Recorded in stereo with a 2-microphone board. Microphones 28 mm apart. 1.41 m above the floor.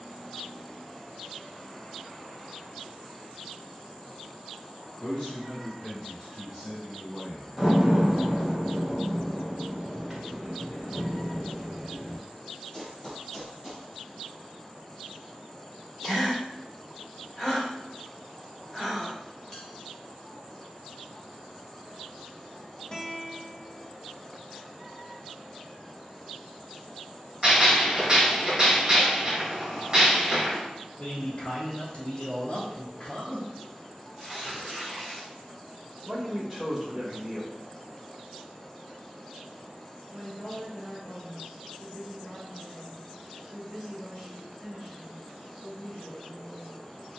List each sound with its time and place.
5.0 s a man speaking: 40° left (ahead or behind), 1.1 m; by 7.5 s 15° right (ahead or behind), 4 m
7.6 s a door slam: 10° right (ahead or behind), 1.0 m
12.7 s running footsteps: 15° left (ahead or behind), 1.8 m; by 13.8 s 5° right (ahead or behind), 2 m
16.0 s a gasp: 5° left (ahead or behind), 1.9 m
19.5 s a bell: 15° left (ahead or behind), 1.6 m
22.9 s a guitar: 25° left (ahead or behind), 0.6 m
27.4 s a gunshot: 30° right (ahead or behind), 1.3 m
31.0 s a man speaking: 45° left (ahead or behind), 0.9 m
34.2 s tearing paper: 5° left (ahead or behind), 1.6 m
36.0 s a man speaking: 10° right (ahead or behind), 1.4 m
40.1 s a woman speaking: 10° right (ahead or behind), 1.7 m